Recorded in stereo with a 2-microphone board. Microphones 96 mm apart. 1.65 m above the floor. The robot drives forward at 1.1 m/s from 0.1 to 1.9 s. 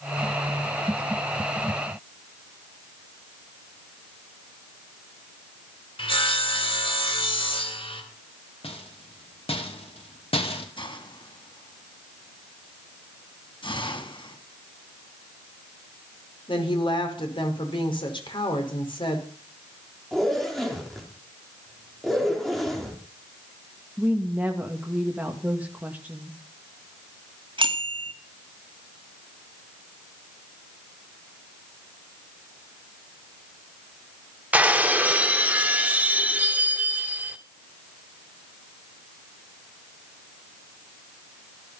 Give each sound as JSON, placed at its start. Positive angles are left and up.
{"t": 6.0, "sound": "sawing", "side_deg": 70, "distance_m": 3.0}
{"t": 8.6, "sound": "a rattle", "side_deg": 80, "distance_m": 2.5}
{"t": 10.8, "sound": "a hiss", "side_deg": 60, "distance_m": 3.0}
{"t": 16.5, "sound": "a woman speaking", "side_deg": 60, "distance_m": 5.0}
{"t": 20.1, "sound": "a zipper", "side_deg": 0, "distance_m": 4.0}
{"t": 24.0, "sound": "a woman speaking", "side_deg": -15, "distance_m": 2.0}
{"t": 27.6, "sound": "a bicycle bell", "side_deg": -60, "distance_m": 2.5}
{"t": 34.5, "sound": "breaking glass", "side_deg": -15, "distance_m": 1.6}